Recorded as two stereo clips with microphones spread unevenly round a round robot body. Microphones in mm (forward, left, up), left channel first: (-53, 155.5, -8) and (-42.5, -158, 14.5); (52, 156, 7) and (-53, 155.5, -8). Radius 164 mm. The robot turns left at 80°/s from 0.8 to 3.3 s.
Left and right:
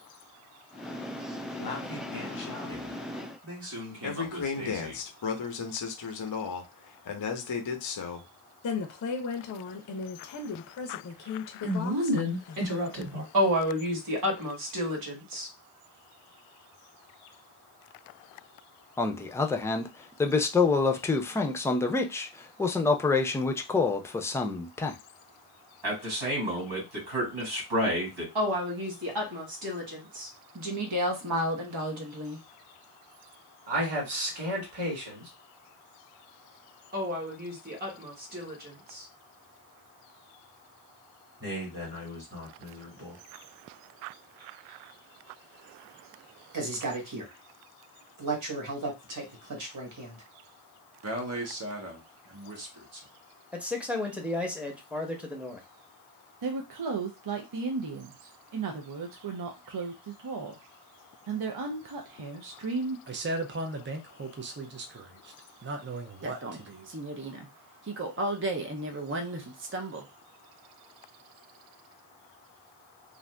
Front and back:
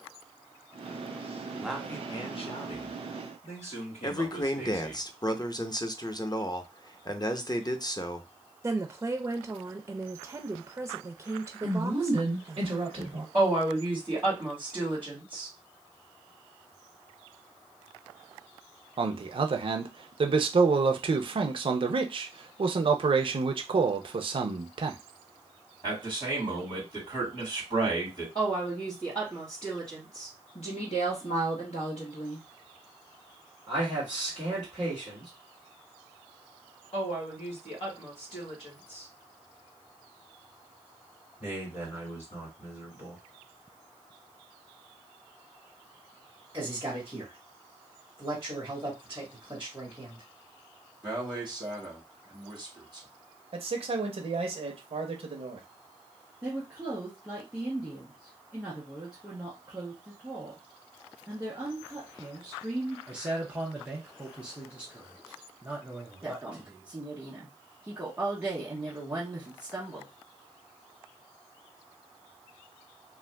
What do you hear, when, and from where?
1.6 s a man speaking: 100° left, 1.3 m; by 5.0 s 35° right, 1.3 m
4.0 s a man speaking: 60° left, 0.7 m
8.6 s a woman speaking: 120° left, 0.6 m
11.6 s a woman speaking: 95° right, 1.8 m
13.3 s a woman speaking: 100° right, 1.4 m
19.0 s a man speaking: 170° left, 0.6 m
25.8 s a man speaking: 85° right, 1.8 m
28.4 s a woman speaking: 70° right, 1.6 m
30.6 s a woman speaking: 45° right, 0.9 m
33.7 s a man speaking: 85° right, 1.5 m
36.9 s a woman speaking: 30° right, 1.2 m
41.4 s a man speaking: 25° right, 1.6 m
46.5 s a man speaking: 110° right, 1.4 m
51.0 s a man speaking: 110° right, 1.1 m
53.5 s a man speaking: 175° right, 0.9 m
56.4 s a woman speaking: 100° right, 0.5 m
63.1 s a man speaking: 120° right, 0.5 m
66.2 s a woman speaking: 120° right, 0.7 m